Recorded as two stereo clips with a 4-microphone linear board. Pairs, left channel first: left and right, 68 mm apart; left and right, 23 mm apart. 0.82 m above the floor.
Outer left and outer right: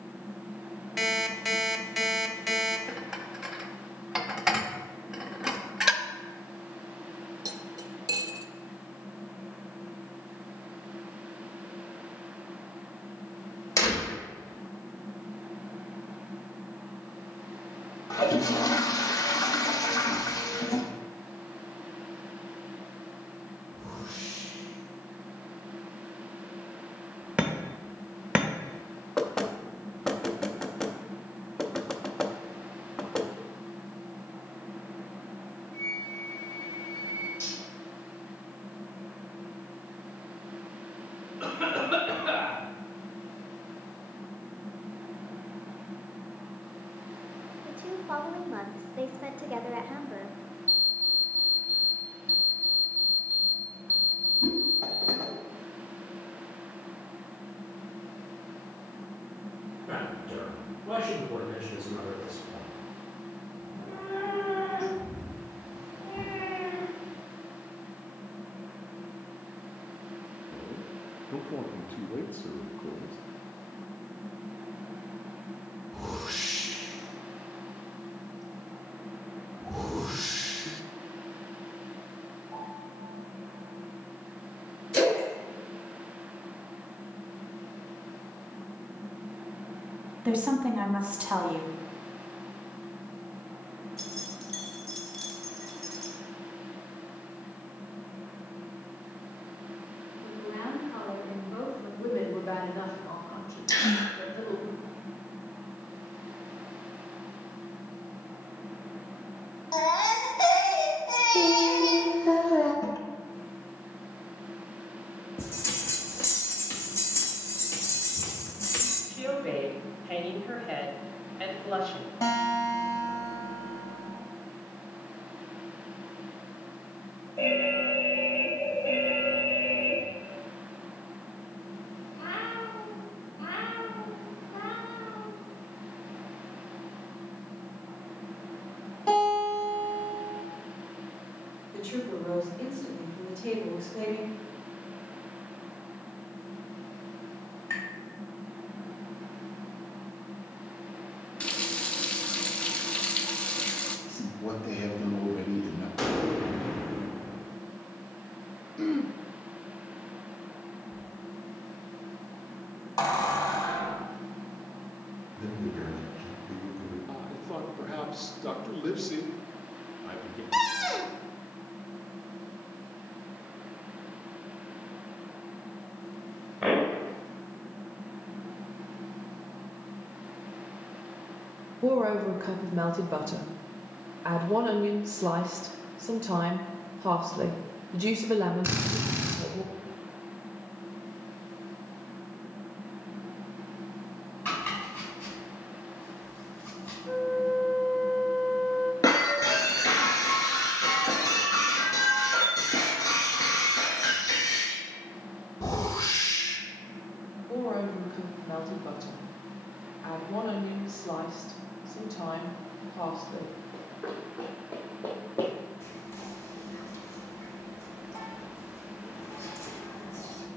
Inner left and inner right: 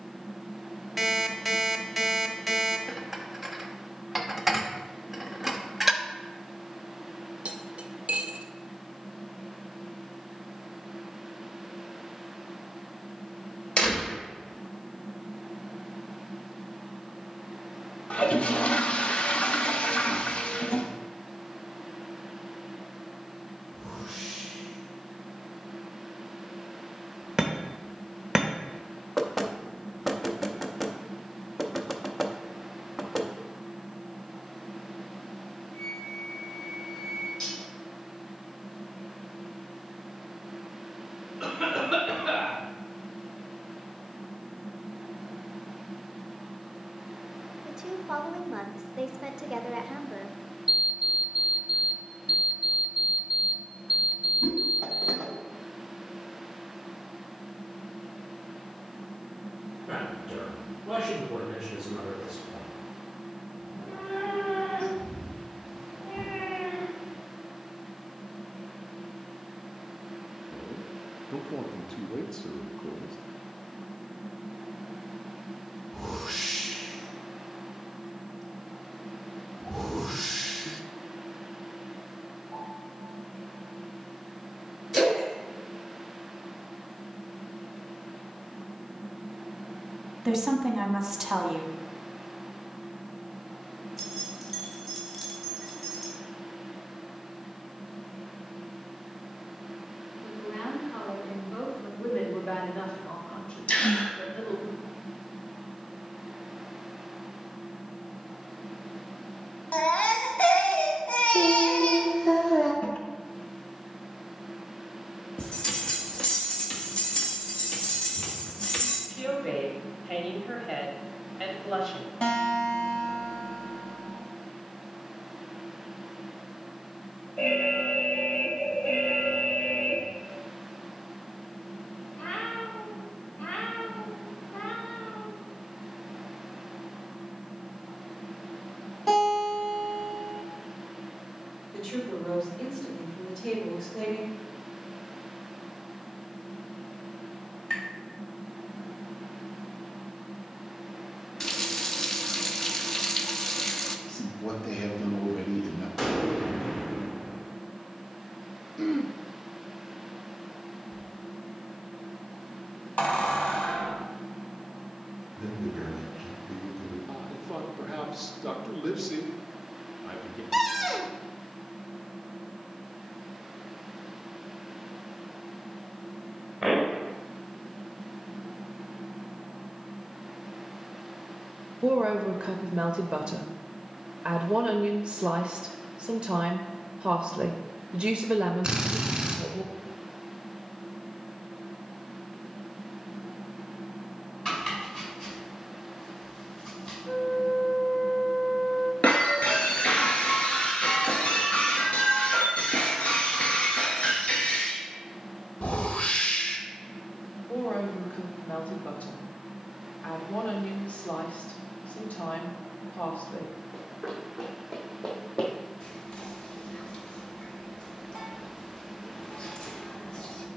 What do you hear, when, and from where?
1.0 s an alarm clock: centre (ahead or behind), 0.6 m
2.9 s dishes clattering: 10° right (ahead or behind), 0.7 m
7.5 s cutlery clinking: 65° right (ahead or behind), 0.5 m
13.8 s a door slam: 50° left (ahead or behind), 2.5 m
18.1 s a toilet flushing: 60° left (ahead or behind), 0.6 m
23.7 s a whoosh: 5° left (ahead or behind), 3 m
27.4 s hammering: 15° right (ahead or behind), 0.9 m
29.2 s knocking: 10° left (ahead or behind), 0.5 m
35.7 s a flute: 10° left (ahead or behind), 2.5 m
37.4 s cutlery clinking: 35° left (ahead or behind), 2.5 m
41.4 s a cough: 15° right (ahead or behind), 2 m
47.6 s a woman speaking: 25° right (ahead or behind), 0.6 m
50.7 s an alarm clock: 25° right (ahead or behind), 1.0 m
54.4 s a whoosh: 35° left (ahead or behind), 4 m
59.9 s a man speaking: 10° right (ahead or behind), 3 m
63.6 s a cat meowing: 45° left (ahead or behind), 3 m
70.5 s a man speaking: 20° left (ahead or behind), 0.6 m
75.9 s a whoosh: centre (ahead or behind), 0.6 m
82.5 s a piano: centre (ahead or behind), 4 m
84.9 s a splash: 10° left (ahead or behind), 3.5 m
90.2 s a woman speaking: 20° right (ahead or behind), 1.1 m
94.0 s keys jangling: 10° left (ahead or behind), 1.1 m
100.2 s a woman speaking: 50° left (ahead or behind), 2 m
102.0 s a woman speaking: 45° left (ahead or behind), 1.5 m
103.7 s a gasp: 60° left (ahead or behind), 1.2 m
109.7 s a baby crying: 85° left, 0.8 m
111.3 s singing: 20° left (ahead or behind), 1.3 m
112.8 s a toilet flushing: 60° left (ahead or behind), 0.7 m
115.4 s a bell: 35° left (ahead or behind), 1.2 m
119.1 s a woman speaking: centre (ahead or behind), 1.6 m
122.2 s a guitar: 45° left (ahead or behind), 1.0 m
127.4 s an alarm: 35° left (ahead or behind), 0.7 m
132.1 s a cat meowing: 80° left, 2.5 m
139.1 s a guitar: 15° left (ahead or behind), 1.8 m
141.7 s a woman speaking: 15° left (ahead or behind), 3.5 m
147.7 s tapping: 45° left (ahead or behind), 1.3 m
151.4 s a running tap: 15° left (ahead or behind), 0.6 m
154.1 s a man speaking: 30° left (ahead or behind), 1.1 m
156.0 s an explosion: 5° left (ahead or behind), 1.6 m
158.8 s throat clearing: 10° left (ahead or behind), 0.7 m
160.9 s a squeak: 70° left (ahead or behind), 1.5 m
165.4 s a man speaking: 5° right (ahead or behind), 3 m
167.1 s a man speaking: centre (ahead or behind), 1.1 m
170.5 s a cupboard door: centre (ahead or behind), 0.5 m
176.6 s a pop: centre (ahead or behind), 2.0 m
181.8 s a woman speaking: 35° right (ahead or behind), 0.6 m
188.6 s a drill: 30° right (ahead or behind), 1.2 m
194.4 s chopping: 30° left (ahead or behind), 4 m
197.1 s a flute: 5° right (ahead or behind), 0.6 m
199.0 s breaking glass: 60° left (ahead or behind), 1.4 m
205.6 s a whoosh: 55° left (ahead or behind), 0.8 m
207.5 s a woman speaking: 80° left, 1.7 m
213.7 s running footsteps: 15° left (ahead or behind), 2.5 m; by 215.7 s 40° left (ahead or behind), 1.4 m
215.8 s whispering: 40° left (ahead or behind), 2 m